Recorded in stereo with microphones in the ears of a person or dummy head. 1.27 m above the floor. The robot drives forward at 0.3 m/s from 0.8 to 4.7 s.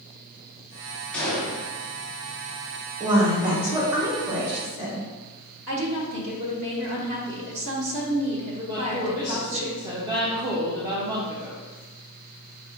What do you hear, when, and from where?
1.1 s a gunshot: 5° left (ahead or behind), 1.2 m
3.0 s a woman speaking: 15° right (ahead or behind), 1.1 m; by 5.0 s 10° right (ahead or behind), 1.5 m
5.7 s a woman speaking: 60° right (ahead or behind), 0.9 m
8.7 s a woman speaking: 20° right (ahead or behind), 0.6 m